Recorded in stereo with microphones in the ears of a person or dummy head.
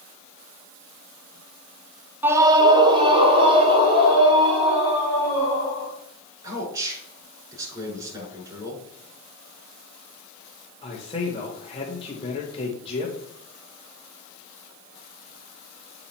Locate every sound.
2.2 s a scream: 10° right (ahead or behind), 0.6 m; by 5.9 s 30° right (ahead or behind), 6 m
6.4 s a man speaking: 20° right (ahead or behind), 4.5 m
10.8 s a man speaking: 30° left (ahead or behind), 1.6 m